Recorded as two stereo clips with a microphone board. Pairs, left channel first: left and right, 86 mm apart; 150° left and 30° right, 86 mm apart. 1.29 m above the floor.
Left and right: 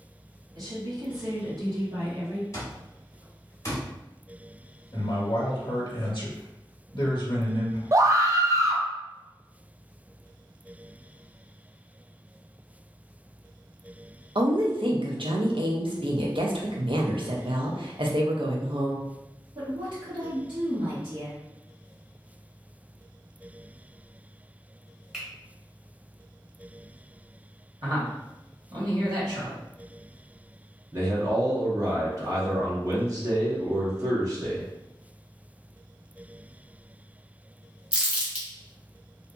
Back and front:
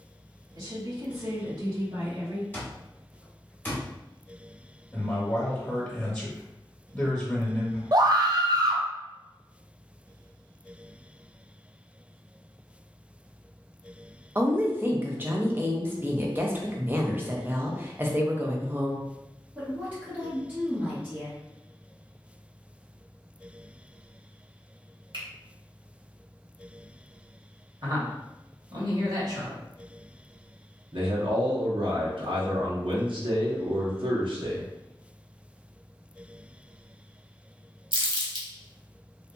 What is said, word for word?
It should be considered a duty by every. And my wild heart answered, there has been an in. Only think of Johnny Ames being a guest for Commander, said Val, as they were going home. But what could I do, my dear? Aha, only hear that, Charlotte. They had all arrived either on Wednesday or Thursday.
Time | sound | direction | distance
0.6 | a woman speaking | 75° right | 1.7 m
2.5 | an alarm clock | 95° left | 0.9 m
4.9 | a man speaking | 90° left | 0.7 m
7.9 | a scream | 50° right | 0.5 m
14.3 | a woman speaking | 95° right | 0.6 m
19.6 | a woman speaking | 100° right | 1.2 m
25.1 | a finger snap | 10° right | 0.9 m
27.8 | a man speaking | 65° right | 1.3 m
30.9 | a man speaking | 40° right | 0.7 m
37.9 | crumpling | 15° right | 0.9 m